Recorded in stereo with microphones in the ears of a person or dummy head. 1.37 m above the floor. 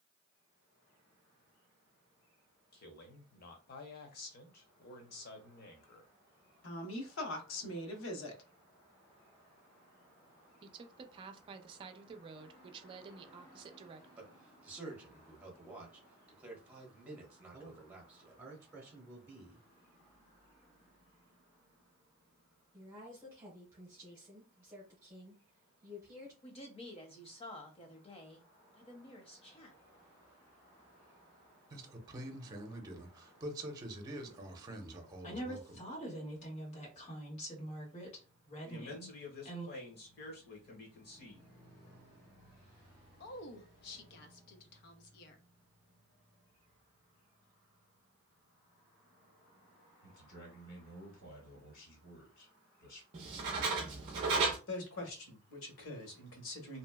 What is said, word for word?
Killing not by accident or in sudden anger. Tommy Fox made a visit. He took the path by the side of the road, which led in the opposite direction. But the surgeon, who held the watch, declared five minutes not to overlapse yet. Our expression will be... Your eyes look heavy, Prince Jason, observed the king. You appeared... We did meet, as you saw the other day, by the merest chance. Just a plain family dinner, but such as it is, our friends are always I never welcome. Thought of anything of that kind, said Margaret, reddening. The immensity of this and... plain scarcely can be conceived. Oh, she gasped into Tom's ear. The dragon made no reply to the horse's words. Just... First question, which occurs in considering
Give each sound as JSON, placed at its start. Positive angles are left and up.
{"t": 2.7, "sound": "a man speaking", "side_deg": 55, "distance_m": 0.9}
{"t": 6.6, "sound": "a woman speaking", "side_deg": 75, "distance_m": 0.9}
{"t": 10.6, "sound": "a woman speaking", "side_deg": -30, "distance_m": 0.5}
{"t": 14.2, "sound": "a man speaking", "side_deg": -10, "distance_m": 1.3}
{"t": 17.5, "sound": "a man speaking", "side_deg": -15, "distance_m": 0.7}
{"t": 22.7, "sound": "a woman speaking", "side_deg": -15, "distance_m": 1.2}
{"t": 26.4, "sound": "a woman speaking", "side_deg": 30, "distance_m": 0.7}
{"t": 31.7, "sound": "a man speaking", "side_deg": -20, "distance_m": 0.9}
{"t": 35.2, "sound": "a woman speaking", "side_deg": 40, "distance_m": 1.9}
{"t": 38.7, "sound": "a man speaking", "side_deg": 50, "distance_m": 1.2}
{"t": 43.2, "sound": "a woman speaking", "side_deg": 60, "distance_m": 0.8}
{"t": 50.0, "sound": "a man speaking", "side_deg": 70, "distance_m": 1.8}
{"t": 53.1, "sound": "writing", "side_deg": -25, "distance_m": 0.7}
{"t": 54.7, "sound": "a man speaking", "side_deg": 70, "distance_m": 1.4}